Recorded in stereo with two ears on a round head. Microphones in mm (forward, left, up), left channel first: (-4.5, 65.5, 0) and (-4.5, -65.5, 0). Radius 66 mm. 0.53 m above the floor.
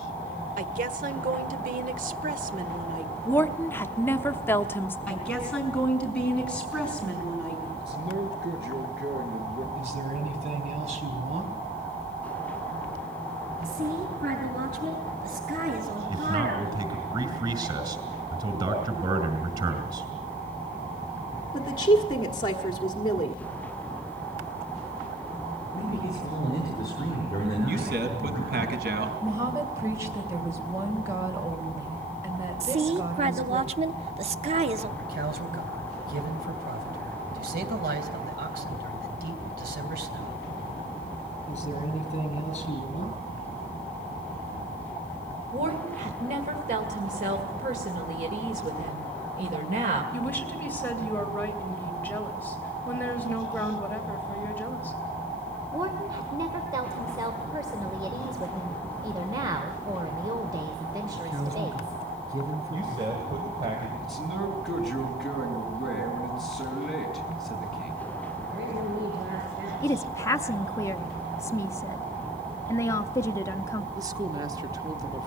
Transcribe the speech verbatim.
I guess I'm going to be an expressman when I... Wharton had never felt him... I guess I'm going to be an expressman when I... It's no good you're going to work. Is there anything else you want? See, Private Watchman, the sky is on fire. If not, we'll take a brief recess until Doctor Barden returns. But the chief thing at Cypher's was Millie. Maybe he's fallen into the stream during the night. You said put the package out. Muhammad preached that there was one God only, and that this See, God cried the watchman, the sky is on. Cows were gone, given for profiteer, to save the lives of the oxen during the deep December snow. Is there anything else you want? Wharton had never felt himself personally at ease with him, either now. You wish it to be said you are right in being jealous, when there is no ground whatever for your jealousy. Wharton had never felt himself personally at ease with him, either now or in the old days of venturous debates. You said put the package. It's no good you're going away when it's so late, said the king. It is passing queer, Smee said, and they all fidgeted uncomfortably. The schoolmaster told them of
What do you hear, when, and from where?
0.6 s a woman speaking: 60° right (ahead or behind), 1.3 m
3.2 s a woman speaking: 15° left (ahead or behind), 1.0 m
5.1 s a woman speaking: 10° left (ahead or behind), 5 m
7.8 s a man speaking: 85° right, 7 m
9.8 s a man speaking: 50° right (ahead or behind), 4.5 m
13.6 s a woman speaking: 75° right (ahead or behind), 5.5 m
16.1 s a man speaking: 30° right (ahead or behind), 5.5 m
21.5 s a woman speaking: 30° left (ahead or behind), 1.4 m
25.7 s a man speaking: 25° left (ahead or behind), 6 m
27.6 s a man speaking: 70° right (ahead or behind), 4 m
29.2 s a woman speaking: 20° right (ahead or behind), 3 m
32.6 s a woman speaking: 45° right (ahead or behind), 0.9 m
35.0 s a man speaking: 70° right (ahead or behind), 3 m
41.5 s a man speaking: 40° left (ahead or behind), 5.5 m
45.5 s a woman speaking: 55° right (ahead or behind), 2.5 m
50.1 s a woman speaking: 10° left (ahead or behind), 3 m
55.7 s a woman speaking: 25° right (ahead or behind), 1.8 m
61.1 s a man speaking: 25° right (ahead or behind), 4.5 m
62.7 s a man speaking: 30° right (ahead or behind), 3.5 m
64.0 s a man speaking: centre (ahead or behind), 5.5 m
68.5 s a woman speaking: 85° right, 9 m
69.8 s a woman speaking: 20° left (ahead or behind), 0.6 m
74.0 s a woman speaking: 25° right (ahead or behind), 1.1 m